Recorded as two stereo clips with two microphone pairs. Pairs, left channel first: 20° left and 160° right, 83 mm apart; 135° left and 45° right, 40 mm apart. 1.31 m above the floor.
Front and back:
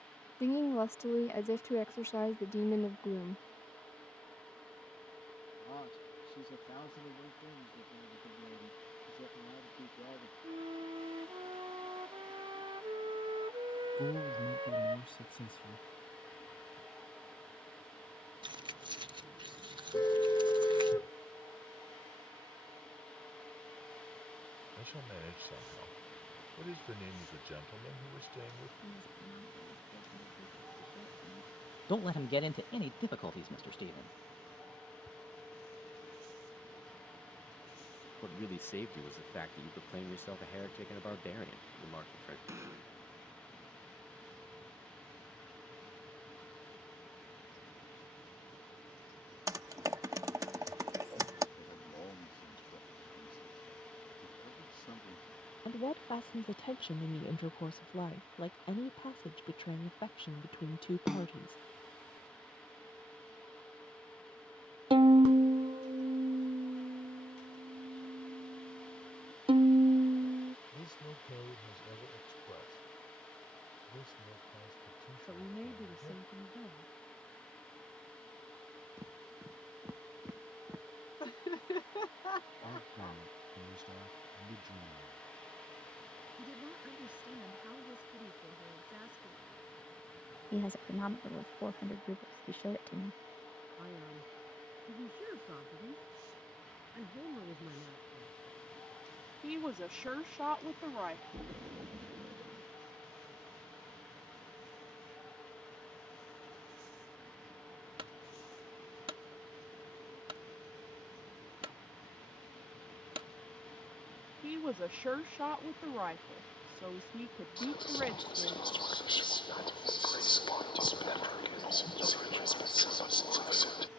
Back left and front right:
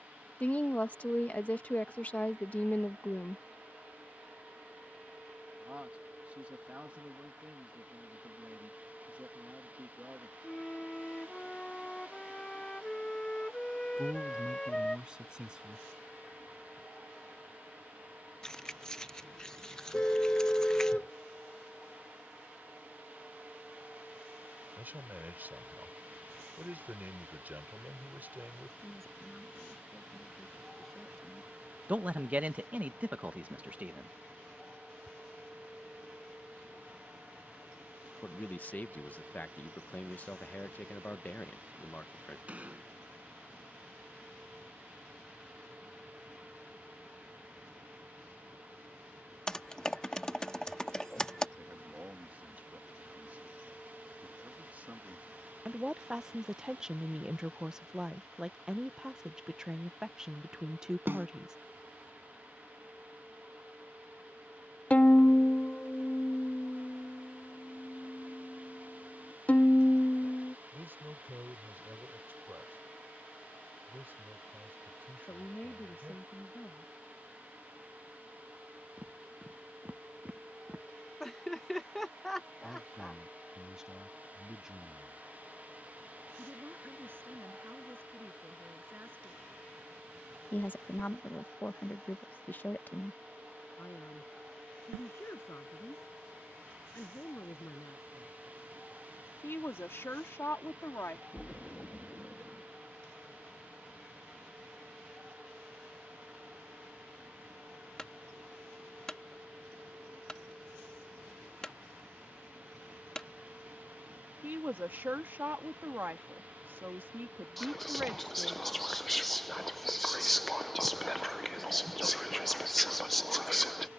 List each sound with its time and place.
0.4 s a woman speaking: 80° left
5.6 s a man speaking: 5° left
10.4 s a flute: 160° right
14.0 s a man speaking: 20° left
18.4 s keys jangling: 155° right
19.9 s a car horn: 75° left
24.8 s a man speaking: 90° right
28.8 s a woman speaking: 50° left
31.9 s a man speaking: 5° left
35.1 s ticking: 85° left
38.2 s a man speaking: 85° left
42.5 s a gunshot: 105° right
49.5 s typing on a keyboard: 165° right
51.6 s a man speaking: straight ahead
55.6 s a woman speaking: 25° left
61.1 s a snare drum: 75° right
64.9 s a violin: 170° right
70.7 s a man speaking: 10° right
75.3 s a woman speaking: 105° left
79.0 s footsteps: 100° right
81.2 s laughter: 50° left
82.6 s a man speaking: 125° right
86.4 s a woman speaking: 85° right
90.5 s a woman speaking: 90° left
93.8 s a man speaking: 130° left
99.4 s a woman speaking: 120° left
101.3 s a splash: 175° right
108.0 s a clunk: 160° right
114.4 s a woman speaking: 85° right
117.6 s whispering: 45° left